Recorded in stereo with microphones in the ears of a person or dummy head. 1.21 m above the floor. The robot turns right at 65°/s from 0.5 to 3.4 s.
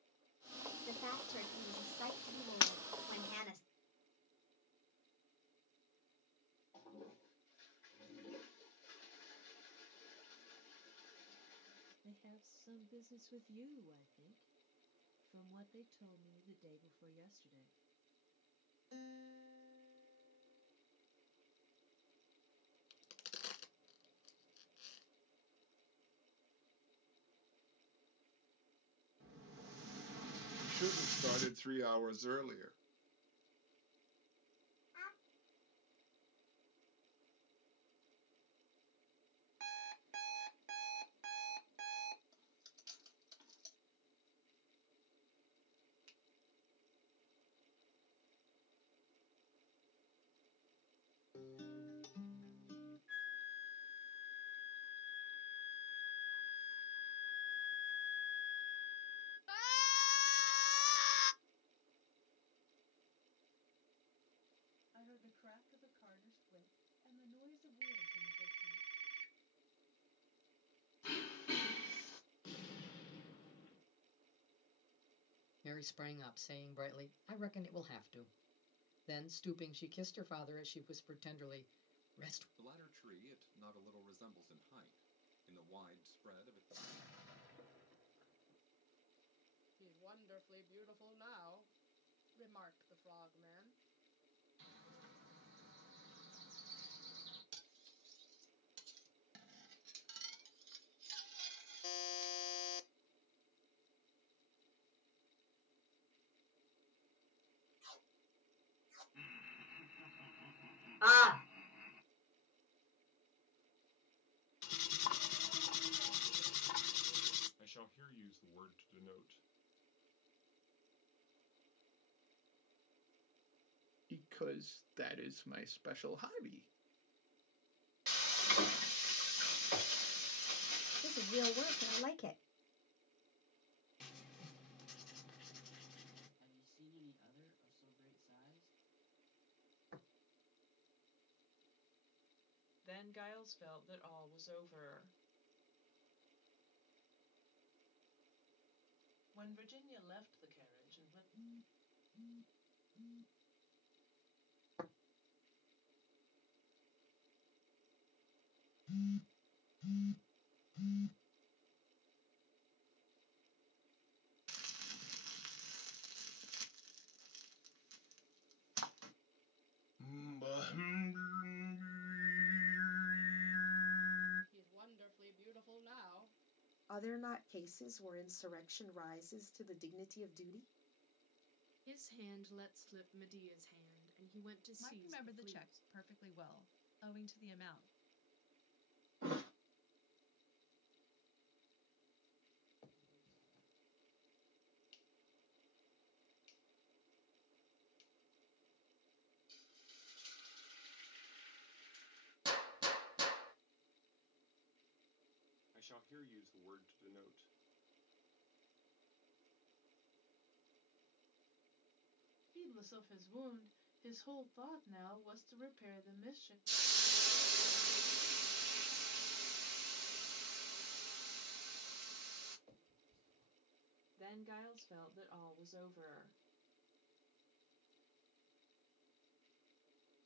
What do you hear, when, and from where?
0.9 s a woman speaking: straight behind, 2 m; by 3.6 s 15° right, 2 m
2.6 s breaking glass: 30° left (ahead or behind), 0.6 m; by 2.8 s 20° left (ahead or behind), 0.6 m
6.7 s a toilet flushing: 10° left (ahead or behind), 2 m
12.0 s a woman speaking: 55° right (ahead or behind), 0.6 m
18.9 s a guitar: 80° right, 1.6 m
22.9 s a crack: 35° left (ahead or behind), 1.2 m
29.2 s an explosion: 65° right (ahead or behind), 0.8 m
30.6 s a man speaking: 55° right (ahead or behind), 0.9 m
34.9 s a child speaking: 25° left (ahead or behind), 0.7 m
39.6 s an alarm clock: 65° right (ahead or behind), 0.6 m
42.3 s chewing: 25° right (ahead or behind), 1.2 m
46.1 s a finger snap: 85° right, 1.3 m
51.3 s a guitar: 10° left (ahead or behind), 1.0 m
53.1 s a flute: 5° right (ahead or behind), 1.2 m
59.5 s a shout: 55° left (ahead or behind), 0.5 m
64.9 s a woman speaking: 30° right (ahead or behind), 2.5 m
67.8 s a phone ringing: 35° right (ahead or behind), 0.5 m
71.0 s throat clearing: 15° left (ahead or behind), 1.9 m
72.4 s an explosion: 25° left (ahead or behind), 1.6 m
75.6 s a man speaking: 25° left (ahead or behind), 1.0 m
82.6 s a man speaking: 45° right (ahead or behind), 0.9 m
86.7 s an explosion: 20° right (ahead or behind), 1.5 m
89.8 s a woman speaking: 20° right (ahead or behind), 0.9 m
94.6 s a bird: 75° right (ahead or behind), 1.3 m
97.5 s cutlery clinking: 65° right (ahead or behind), 0.7 m
101.8 s a buzzer: 25° left (ahead or behind), 0.5 m
107.8 s tape being pulled: 40° right (ahead or behind), 1.2 m
109.1 s laughter: 5° right (ahead or behind), 1.6 m
111.0 s a scream: 5° right (ahead or behind), 0.8 m
114.6 s cutlery clinking: 50° left (ahead or behind), 0.5 m
117.6 s a man speaking: 30° left (ahead or behind), 1.0 m
124.1 s a man speaking: 45° right (ahead or behind), 0.6 m
128.1 s frying: 50° right (ahead or behind), 1.6 m
131.0 s a woman speaking: 45° left (ahead or behind), 0.6 m
134.0 s writing: centre (ahead or behind), 1.1 m
136.4 s a man speaking: 60° right (ahead or behind), 2.5 m
139.9 s tapping: 60° right (ahead or behind), 1.8 m
142.8 s a woman speaking: 5° left (ahead or behind), 1.7 m
149.3 s a woman speaking: 10° right (ahead or behind), 2.5 m
151.3 s a phone buzzing: 75° right (ahead or behind), 1.7 m
154.8 s tapping: 30° right (ahead or behind), 1.1 m
158.9 s a phone buzzing: 55° left (ahead or behind), 0.6 m
164.5 s crumpling: 85° right, 0.8 m
170.0 s singing: 30° left (ahead or behind), 0.9 m
174.5 s a woman speaking: 40° right (ahead or behind), 1.1 m
176.9 s a woman speaking: 10° left (ahead or behind), 0.6 m
181.9 s a woman speaking: 75° right (ahead or behind), 0.9 m
184.8 s a woman speaking: 60° left (ahead or behind), 0.7 m
189.2 s a thud: 70° right (ahead or behind), 1.6 m
192.8 s a finger snap: 25° left (ahead or behind), 1.2 m
199.5 s frying: 30° right (ahead or behind), 1.8 m
202.4 s a gunshot: 30° right (ahead or behind), 1.2 m
205.7 s a man speaking: 15° right (ahead or behind), 0.7 m
212.6 s a woman speaking: 10° right (ahead or behind), 1.9 m
216.7 s a hiss: 65° right (ahead or behind), 0.9 m
222.7 s a finger snap: 40° right (ahead or behind), 3 m
224.2 s a woman speaking: 40° right (ahead or behind), 0.8 m